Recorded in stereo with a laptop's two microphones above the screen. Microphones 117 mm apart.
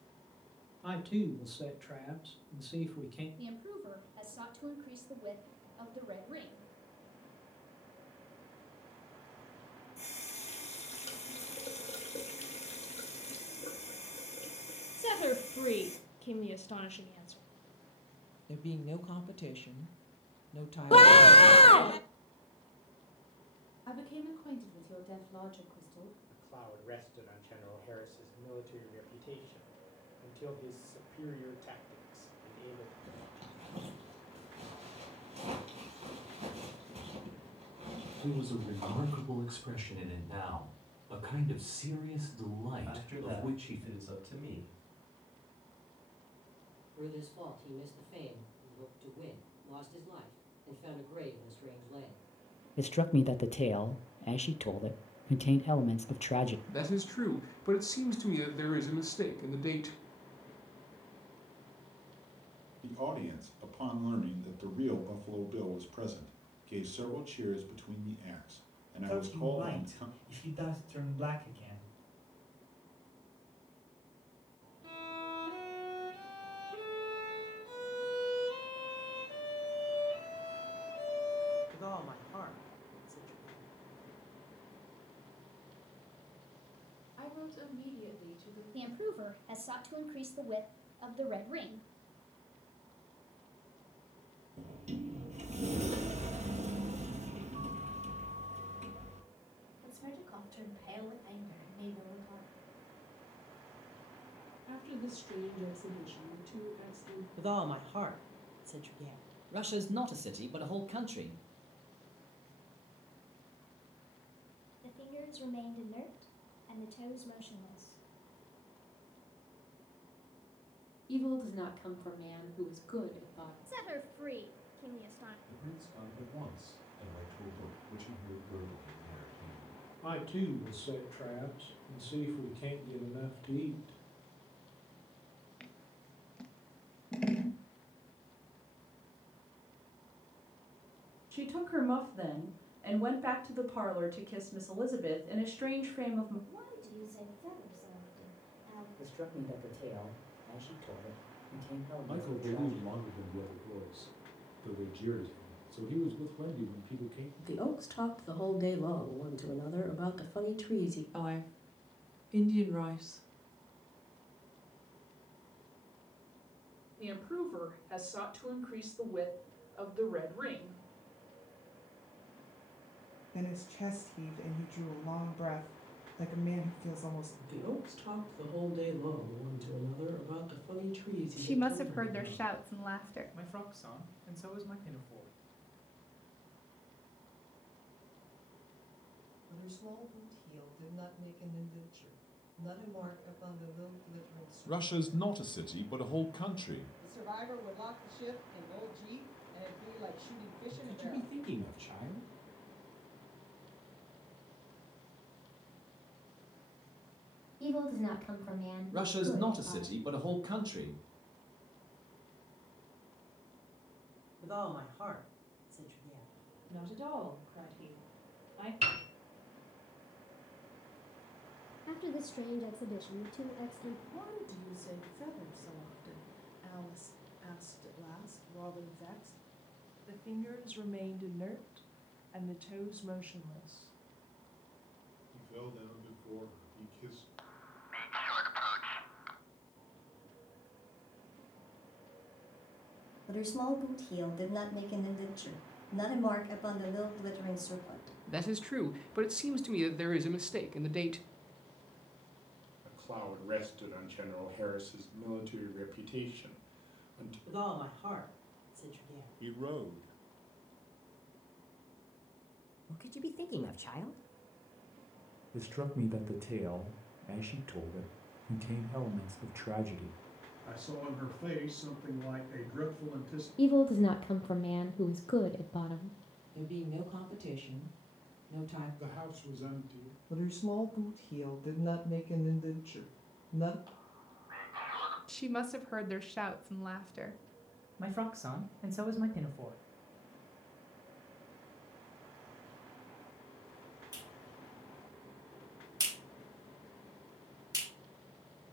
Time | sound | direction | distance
0.8 | a man speaking | centre (ahead or behind) | 2 m
3.4 | a woman speaking | 45° right (ahead or behind) | 1.6 m
10.0 | a running tap | 65° left (ahead or behind) | 0.9 m
15.0 | a woman speaking | 70° left (ahead or behind) | 0.7 m
18.5 | a woman speaking | 60° left (ahead or behind) | 0.9 m
20.9 | a scream | 55° left (ahead or behind) | 0.5 m
23.9 | a woman speaking | 45° left (ahead or behind) | 1.9 m
26.3 | a man speaking | 30° left (ahead or behind) | 3.5 m
33.0 | a zipper | 75° right (ahead or behind) | 2.5 m
38.2 | a man speaking | 55° right (ahead or behind) | 3.5 m
42.9 | a man speaking | 30° right (ahead or behind) | 5 m
47.0 | a man speaking | 75° right (ahead or behind) | 3.5 m
52.8 | a man speaking | 70° left (ahead or behind) | 0.5 m
56.7 | a man speaking | 30° left (ahead or behind) | 1.0 m
62.8 | a man speaking | 75° right (ahead or behind) | 1.8 m
69.0 | a man speaking | 80° right | 4 m
74.8 | a violin | 40° right (ahead or behind) | 3 m
81.7 | a woman speaking | 30° left (ahead or behind) | 0.9 m
87.2 | a woman speaking | 40° left (ahead or behind) | 3.5 m
88.7 | a woman speaking | 55° right (ahead or behind) | 1.1 m
94.6 | a sliding door | 75° right (ahead or behind) | 0.8 m
99.8 | a woman speaking | 35° right (ahead or behind) | 4.5 m
104.7 | a woman speaking | 65° right (ahead or behind) | 3.5 m
107.4 | a woman speaking | 60° right (ahead or behind) | 1.0 m
109.5 | a man speaking | 65° right (ahead or behind) | 1.2 m
114.8 | a woman speaking | 60° left (ahead or behind) | 1.0 m
121.1 | a woman speaking | 45° left (ahead or behind) | 2.5 m
123.7 | a woman speaking | 20° right (ahead or behind) | 1.1 m
125.5 | a man speaking | 40° right (ahead or behind) | 4 m
130.0 | a man speaking | 45° left (ahead or behind) | 1.8 m
135.6 | scissors | 10° left (ahead or behind) | 0.7 m
141.3 | a woman speaking | 25° right (ahead or behind) | 1.8 m
146.5 | a woman speaking | 40° right (ahead or behind) | 2.5 m
149.0 | a man speaking | 25° right (ahead or behind) | 4.5 m
152.1 | a man speaking | 60° right (ahead or behind) | 3 m
157.4 | a woman speaking | 30° left (ahead or behind) | 1.9 m
161.1 | a woman speaking | 5° right (ahead or behind) | 1.8 m
167.0 | a woman speaking | 10° right (ahead or behind) | 4 m
173.3 | a woman speaking | 70° left (ahead or behind) | 1.0 m
177.4 | a woman speaking | 75° right (ahead or behind) | 3 m
181.4 | a woman speaking | 20° left (ahead or behind) | 1.4 m
183.3 | a man speaking | 5° left (ahead or behind) | 1.4 m
189.5 | a woman speaking | 35° right (ahead or behind) | 4.5 m
194.7 | a man speaking | 40° left (ahead or behind) | 0.9 m
197.0 | a woman speaking | 40° right (ahead or behind) | 2.0 m
200.7 | a woman speaking | 60° right (ahead or behind) | 2.5 m
207.6 | a woman speaking | 10° left (ahead or behind) | 2.5 m
208.9 | a man speaking | 35° right (ahead or behind) | 1.7 m
214.4 | a woman speaking | 25° right (ahead or behind) | 1.7 m
216.7 | a woman speaking | 70° right (ahead or behind) | 3.5 m
218.8 | a piano | 70° right (ahead or behind) | 1.6 m
221.9 | a woman speaking | 35° left (ahead or behind) | 0.6 m
224.1 | a woman speaking | 20° left (ahead or behind) | 1.2 m
230.1 | a woman speaking | 10° right (ahead or behind) | 0.8 m
235.3 | a man speaking | 80° right | 3.5 m
237.4 | a man speaking | 10° left (ahead or behind) | 1.1 m
243.3 | a woman speaking | 35° left (ahead or behind) | 2.5 m
248.3 | a man speaking | 5° right (ahead or behind) | 0.6 m
252.8 | a man speaking | 50° right (ahead or behind) | 1.4 m
257.5 | a woman speaking | 70° right (ahead or behind) | 2.5 m
259.4 | a man speaking | 45° right (ahead or behind) | 0.7 m
262.9 | a woman speaking | 20° left (ahead or behind) | 0.8 m
265.5 | a man speaking | 20° right (ahead or behind) | 0.8 m
270.6 | a man speaking | 5° right (ahead or behind) | 1.8 m
273.6 | a woman speaking | 50° left (ahead or behind) | 0.5 m
276.6 | a woman speaking | 80° right | 3 m
279.0 | a man speaking | 55° right (ahead or behind) | 2 m
280.3 | a woman speaking | 60° left (ahead or behind) | 1.0 m
283.9 | a man speaking | 40° right (ahead or behind) | 3 m
285.3 | a woman speaking | 5° left (ahead or behind) | 0.7 m
288.0 | a man speaking | 25° right (ahead or behind) | 0.7 m
294.1 | a clap | 30° right (ahead or behind) | 5 m